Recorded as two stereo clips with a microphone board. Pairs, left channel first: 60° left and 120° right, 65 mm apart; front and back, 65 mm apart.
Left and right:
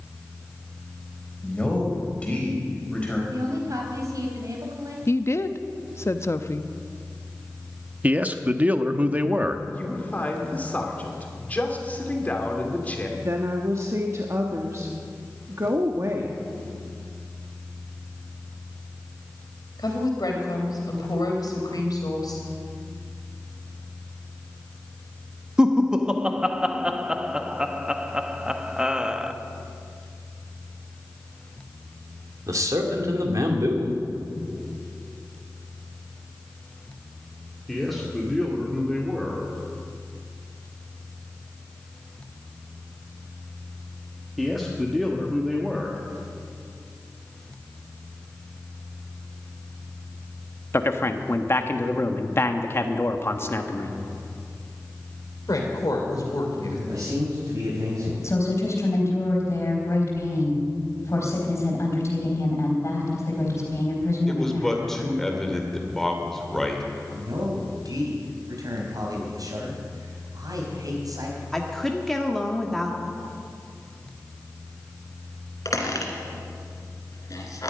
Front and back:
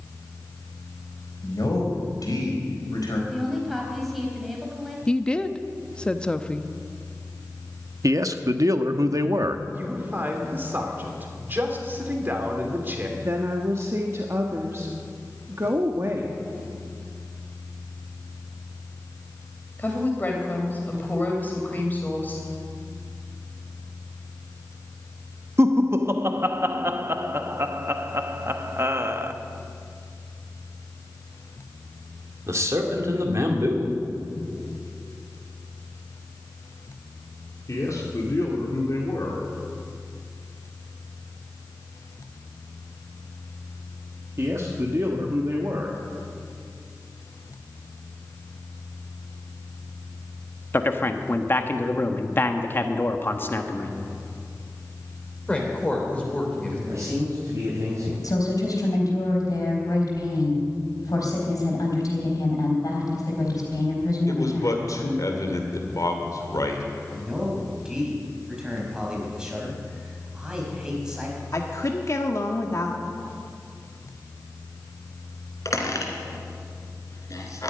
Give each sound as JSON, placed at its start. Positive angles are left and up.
{"t": 1.4, "sound": "a man speaking", "azimuth_deg": -10, "distance_m": 4.0}
{"t": 3.3, "sound": "a woman speaking", "azimuth_deg": -90, "distance_m": 4.0}
{"t": 5.1, "sound": "a woman speaking", "azimuth_deg": 65, "distance_m": 0.7}
{"t": 8.0, "sound": "a man speaking", "azimuth_deg": 175, "distance_m": 0.9}
{"t": 9.7, "sound": "a man speaking", "azimuth_deg": 125, "distance_m": 2.5}
{"t": 13.2, "sound": "a woman speaking", "azimuth_deg": -145, "distance_m": 1.3}
{"t": 19.8, "sound": "a woman speaking", "azimuth_deg": 60, "distance_m": 3.5}
{"t": 25.6, "sound": "laughter", "azimuth_deg": 165, "distance_m": 0.9}
{"t": 32.5, "sound": "a man speaking", "azimuth_deg": -145, "distance_m": 2.5}
{"t": 37.7, "sound": "a man speaking", "azimuth_deg": -25, "distance_m": 2.0}
{"t": 44.4, "sound": "a man speaking", "azimuth_deg": 150, "distance_m": 1.4}
{"t": 50.7, "sound": "a man speaking", "azimuth_deg": 35, "distance_m": 1.1}
{"t": 55.5, "sound": "a woman speaking", "azimuth_deg": 70, "distance_m": 3.0}
{"t": 56.9, "sound": "a man speaking", "azimuth_deg": -145, "distance_m": 5.0}
{"t": 58.2, "sound": "a woman speaking", "azimuth_deg": 20, "distance_m": 4.0}
{"t": 64.3, "sound": "a man speaking", "azimuth_deg": -25, "distance_m": 2.0}
{"t": 67.1, "sound": "a man speaking", "azimuth_deg": -100, "distance_m": 4.5}
{"t": 71.5, "sound": "a woman speaking", "azimuth_deg": -25, "distance_m": 1.4}
{"t": 75.7, "sound": "a squeak", "azimuth_deg": 30, "distance_m": 2.5}